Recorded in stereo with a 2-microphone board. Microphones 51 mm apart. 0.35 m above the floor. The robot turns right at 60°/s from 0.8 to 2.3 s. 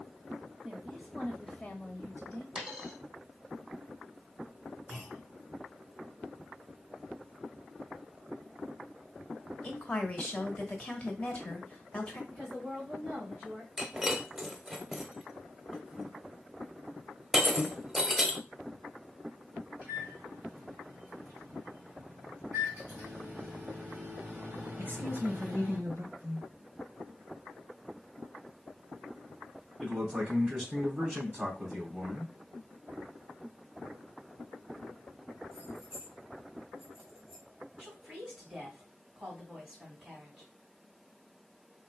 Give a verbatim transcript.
There is one of your family here today. Inquiry showed that the Count had met her while tra- Because the world will know that you are... Excuse me for leaving you abruptly. It looks like an interesting diversion to talk with you, woman. She'll freeze to death, called the voice from the carriage.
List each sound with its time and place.
0.6 s a woman speaking: 15° right, 1.3 m; by 2.5 s 75° left, 1.3 m
2.5 s a dropped coin: 20° right (ahead or behind), 3 m
4.9 s a clunk: 20° right (ahead or behind), 3 m
9.6 s a woman speaking: 25° left (ahead or behind), 1.3 m
12.3 s a woman speaking: 25° right (ahead or behind), 1.9 m
13.8 s breaking glass: 5° right (ahead or behind), 0.9 m
19.8 s a microwave: 40° right (ahead or behind), 2 m
24.8 s a woman speaking: 45° right (ahead or behind), 2.5 m
29.8 s a man speaking: 20° right (ahead or behind), 2.5 m
35.5 s keys jangling: 15° right (ahead or behind), 3 m
37.8 s a woman speaking: 15° right (ahead or behind), 3 m